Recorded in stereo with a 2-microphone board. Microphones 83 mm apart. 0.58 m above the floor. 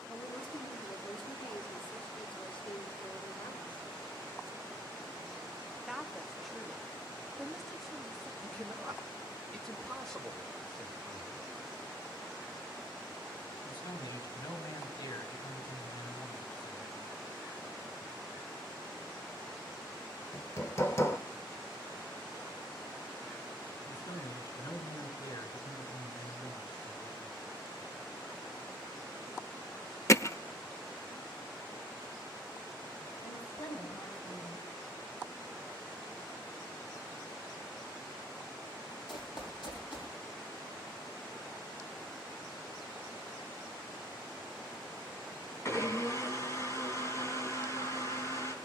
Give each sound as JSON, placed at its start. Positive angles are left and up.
{"t": 0.1, "sound": "a woman speaking", "side_deg": 80, "distance_m": 4.5}
{"t": 5.9, "sound": "a woman speaking", "side_deg": 0, "distance_m": 1.0}
{"t": 8.4, "sound": "a man speaking", "side_deg": 5, "distance_m": 3.0}
{"t": 13.6, "sound": "a man speaking", "side_deg": 55, "distance_m": 4.5}
{"t": 20.3, "sound": "hammering", "side_deg": 30, "distance_m": 1.2}
{"t": 23.9, "sound": "a man speaking", "side_deg": 55, "distance_m": 9.0}
{"t": 30.1, "sound": "hammering", "side_deg": 35, "distance_m": 0.6}
{"t": 33.2, "sound": "a woman speaking", "side_deg": 65, "distance_m": 4.0}
{"t": 39.1, "sound": "running footsteps", "side_deg": 80, "distance_m": 6.5}
{"t": 45.6, "sound": "a blender", "side_deg": 35, "distance_m": 2.5}